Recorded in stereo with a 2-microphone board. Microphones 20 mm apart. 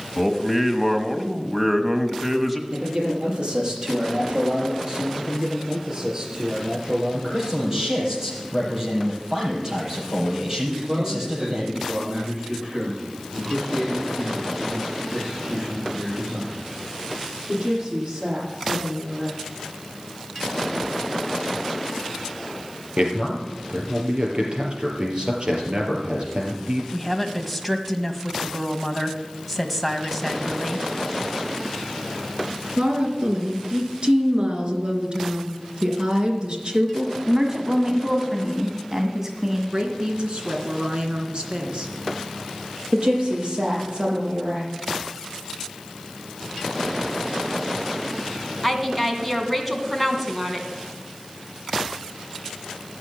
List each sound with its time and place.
0.2 s a man speaking: 5° right (ahead or behind), 1.3 m
2.7 s a man speaking: 50° right (ahead or behind), 5 m
5.2 s a man speaking: 25° right (ahead or behind), 9.5 m
7.1 s a man speaking: 30° right (ahead or behind), 6 m
10.7 s a man speaking: 50° right (ahead or behind), 8 m
17.5 s a woman speaking: 45° right (ahead or behind), 9 m
23.0 s a man speaking: 45° right (ahead or behind), 4 m
26.9 s a woman speaking: 5° right (ahead or behind), 1.4 m
32.8 s a woman speaking: 50° right (ahead or behind), 3 m
37.3 s a woman speaking: 20° right (ahead or behind), 1.8 m
39.7 s a woman speaking: 55° right (ahead or behind), 3 m
42.9 s a woman speaking: 55° right (ahead or behind), 6.5 m
48.6 s a woman speaking: 5° right (ahead or behind), 2 m